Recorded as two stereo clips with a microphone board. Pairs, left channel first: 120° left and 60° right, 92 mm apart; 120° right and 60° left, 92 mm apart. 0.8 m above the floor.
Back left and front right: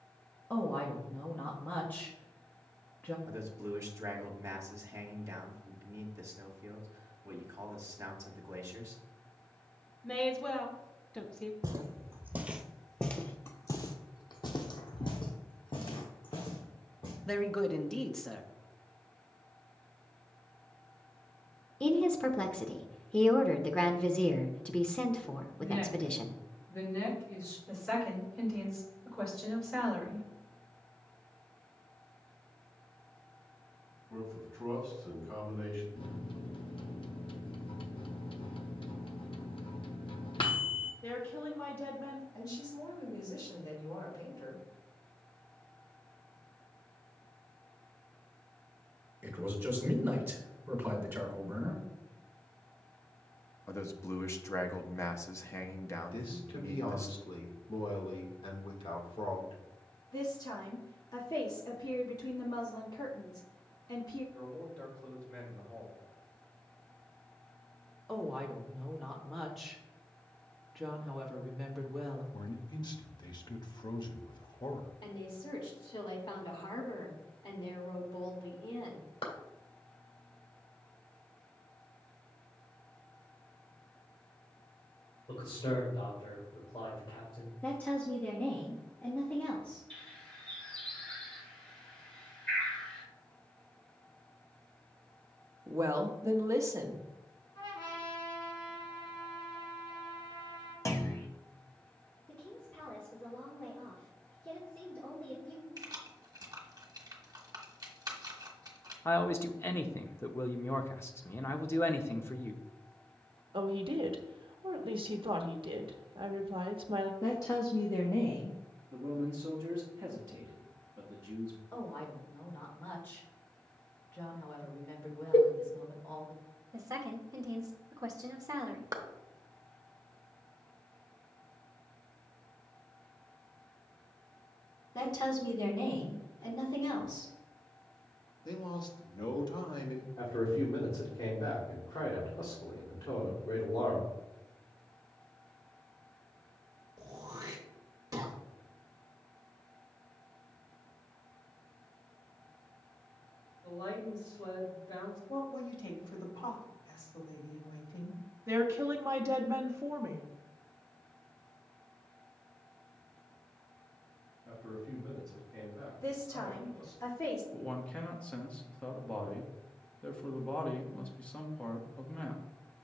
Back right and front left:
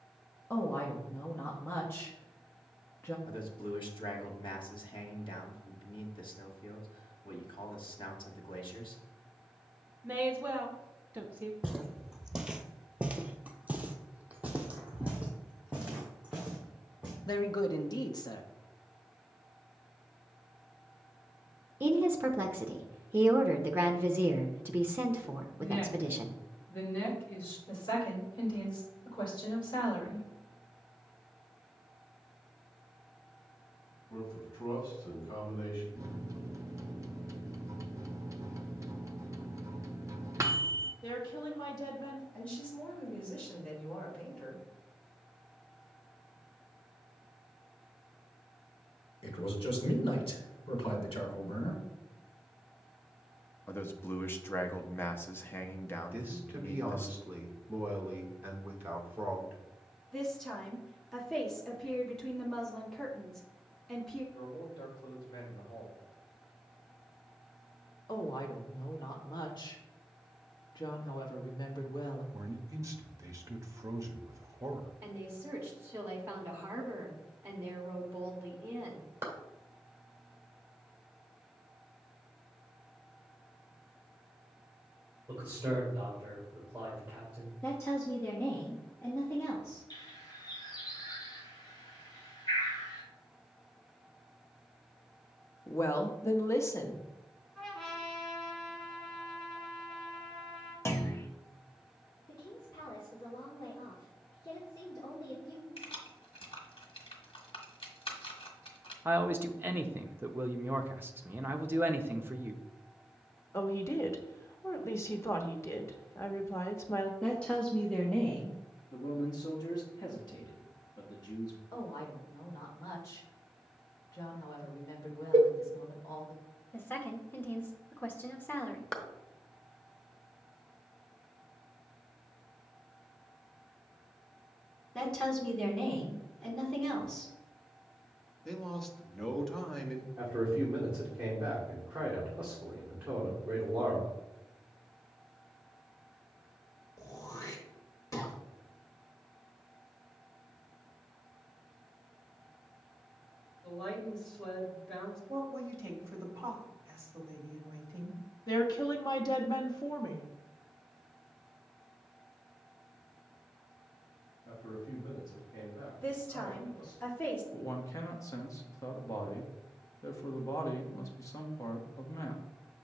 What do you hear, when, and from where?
0.5 s a woman speaking: 175° right, 1.2 m
3.3 s a man speaking: 115° right, 1.6 m
10.0 s a woman speaking: 65° left, 0.7 m
11.6 s footsteps: 25° right, 1.1 m; by 17.2 s 140° left, 3 m
17.3 s a man speaking: 155° right, 0.8 m
21.8 s a woman speaking: 65° left, 0.7 m
25.6 s a woman speaking: 175° left, 2.5 m
27.7 s a woman speaking: 155° right, 3.5 m
34.1 s a man speaking: 160° right, 3.5 m
36.0 s a microwave: 115° left, 0.7 m
41.0 s a woman speaking: 170° right, 3.5 m
42.3 s a woman speaking: 165° left, 3 m
49.2 s a man speaking: 130° right, 2.5 m
53.7 s a man speaking: 175° left, 0.7 m
56.1 s a man speaking: 130° left, 1.8 m
60.1 s a woman speaking: 155° left, 1.8 m
64.3 s a man speaking: 165° right, 3 m
68.1 s a woman speaking: 150° right, 1.6 m
72.3 s a man speaking: 110° left, 1.0 m
75.0 s a woman speaking: 120° left, 1.7 m
79.2 s a clap: 125° left, 1.9 m
85.3 s a man speaking: 130° left, 3 m
87.6 s a woman speaking: 170° right, 1.3 m
89.9 s a bird: 165° right, 2 m
95.7 s a woman speaking: 85° right, 0.8 m
97.5 s a trumpet: 155° left, 3 m
100.8 s a clunk: straight behind, 0.9 m
102.3 s a woman speaking: 170° right, 1.6 m
105.8 s keys jangling: 105° right, 1.4 m
109.0 s a man speaking: 100° left, 0.7 m
113.5 s a woman speaking: 60° right, 1.0 m
117.2 s a woman speaking: 165° left, 0.9 m
118.9 s a man speaking: 105° right, 1.1 m
121.7 s a woman speaking: 175° right, 2.5 m
125.3 s a cowbell: 95° left, 0.7 m
126.7 s a woman speaking: 65° right, 1.1 m
128.9 s a clap: 40° right, 0.9 m
134.9 s a woman speaking: 160° left, 2.5 m
138.4 s a man speaking: 155° left, 1.0 m
140.2 s a man speaking: 135° left, 2.5 m
147.0 s throat clearing: 80° right, 1.3 m
153.6 s a woman speaking: 160° left, 3.5 m
155.3 s a woman speaking: 115° left, 2 m
158.5 s a woman speaking: 105° right, 1.1 m
164.4 s a man speaking: 160° right, 2 m
166.0 s a woman speaking: 175° left, 2.0 m
167.5 s a man speaking: 165° right, 1.2 m